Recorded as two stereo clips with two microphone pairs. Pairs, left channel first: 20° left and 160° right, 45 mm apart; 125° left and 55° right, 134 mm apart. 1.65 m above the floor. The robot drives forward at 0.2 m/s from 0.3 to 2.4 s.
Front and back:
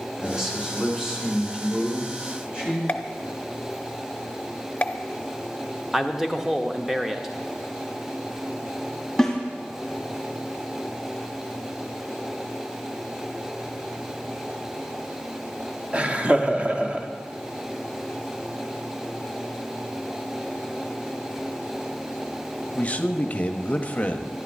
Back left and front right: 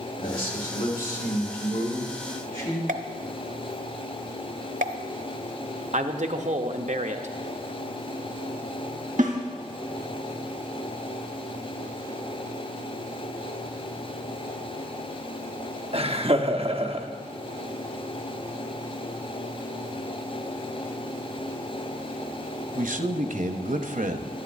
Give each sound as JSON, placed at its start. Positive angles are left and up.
{"t": 0.2, "sound": "a man speaking", "azimuth_deg": 120, "distance_m": 2.5}
{"t": 2.9, "sound": "a pop", "azimuth_deg": -40, "distance_m": 0.6}
{"t": 5.9, "sound": "a man speaking", "azimuth_deg": -80, "distance_m": 0.7}
{"t": 9.2, "sound": "a snare drum", "azimuth_deg": -65, "distance_m": 1.7}
{"t": 15.9, "sound": "laughter", "azimuth_deg": -100, "distance_m": 0.9}
{"t": 22.8, "sound": "a man speaking", "azimuth_deg": -40, "distance_m": 0.6}